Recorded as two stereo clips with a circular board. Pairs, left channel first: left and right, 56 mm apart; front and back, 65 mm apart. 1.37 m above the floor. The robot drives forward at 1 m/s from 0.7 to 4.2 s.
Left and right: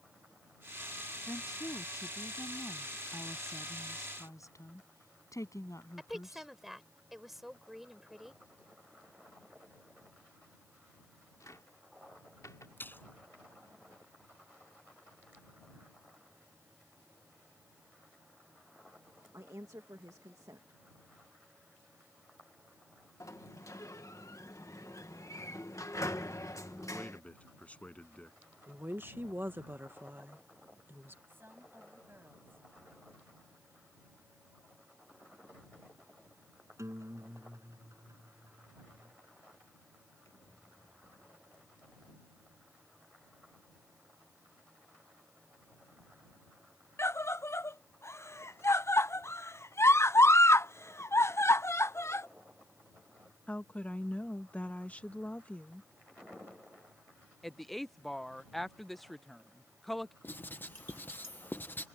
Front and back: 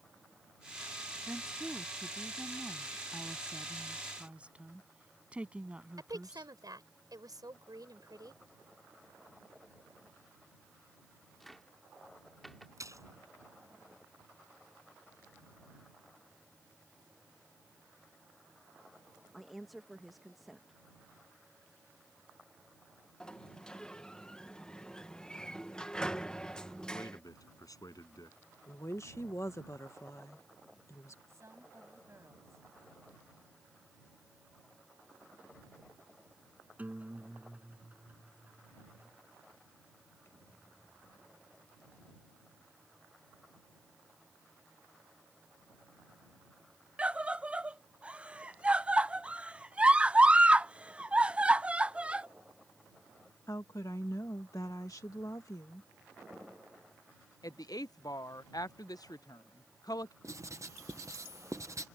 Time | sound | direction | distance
1.3 | a woman speaking | 95° left | ?
6.0 | a woman speaking | 175° right | ?
11.4 | a cupboard door | 85° left | ?
12.8 | a splash | 145° left | ?
19.3 | a woman speaking | 90° right | ?
23.2 | a sliding door | 75° left | ?
26.9 | a man speaking | 25° left | ?
28.7 | a woman speaking | 40° right | ?
31.3 | a woman speaking | 140° right | ?
36.8 | a guitar | 115° right | ?
40.2 | a squeak | 55° left | ?
47.0 | a scream | 110° left | ?
53.5 | a woman speaking | 25° left | ?
57.4 | a woman speaking | 5° left | ?
60.2 | writing | 140° left | ?